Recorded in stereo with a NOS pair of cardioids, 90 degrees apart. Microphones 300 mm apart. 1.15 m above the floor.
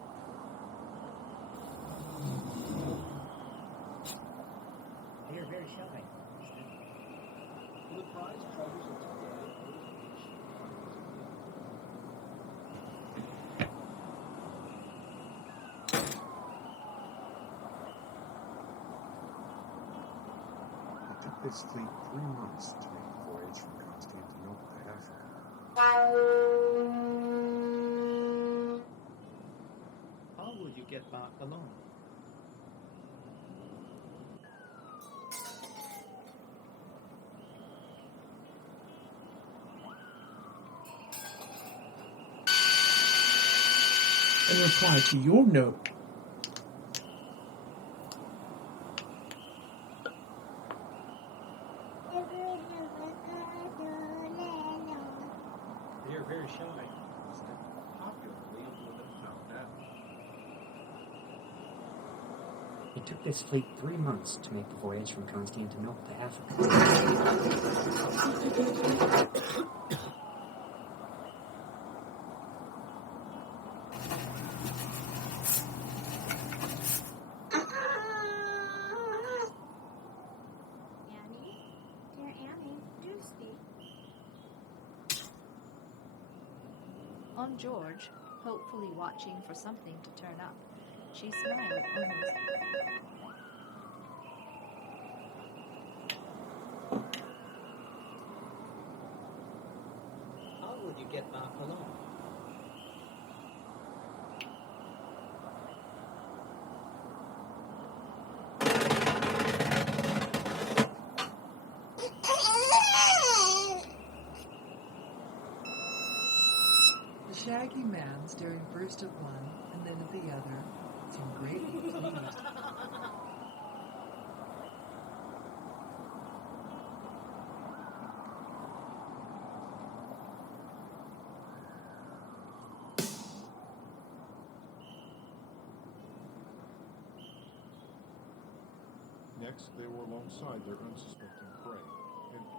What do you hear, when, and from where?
1.5 s tape being pulled: 40° left, 1.2 m
5.3 s a man speaking: 25° right, 0.9 m
7.9 s a man speaking: 15° left, 1.0 m
12.7 s a drawer: 70° right, 0.6 m
15.9 s a gunshot: 40° left, 0.5 m
21.1 s a man speaking: 10° right, 0.7 m
25.8 s a flute: 65° left, 0.9 m
30.4 s a man speaking: 25° left, 0.8 m
35.0 s cutlery clinking: 35° right, 1.0 m
40.9 s cutlery clinking: 15° left, 0.7 m
42.5 s a drill: 60° left, 0.7 m
44.5 s a woman speaking: 35° right, 0.8 m
45.9 s a crack: 50° left, 0.6 m
52.1 s singing: 50° left, 1.1 m
56.0 s a man speaking: 50° right, 0.9 m
57.9 s a man speaking: 45° right, 1.5 m
63.0 s a man speaking: 15° right, 0.6 m
66.5 s a sliding door: 55° right, 1.0 m
69.3 s a cough: 60° right, 0.9 m
73.9 s writing: 55° left, 0.7 m
77.5 s a scream: 45° right, 1.4 m
81.1 s a woman speaking: 30° right, 1.3 m
85.1 s a splash: 65° left, 0.7 m
87.3 s a woman speaking: 65° left, 0.6 m
91.3 s a phone ringing: 50° right, 0.5 m
96.1 s tapping: 20° right, 0.5 m
100.6 s a man speaking: 20° left, 1.1 m
104.4 s a finger snap: 5° left, 0.7 m
108.6 s a rattle: straight ahead, 0.7 m
112.0 s a baby crying: 15° left, 0.5 m
115.7 s a violin: 30° right, 0.8 m
117.3 s a woman speaking: 50° right, 0.9 m
121.4 s laughter: 25° left, 0.5 m
133.0 s a snare drum: straight ahead, 1.1 m
139.4 s a man speaking: 15° left, 0.5 m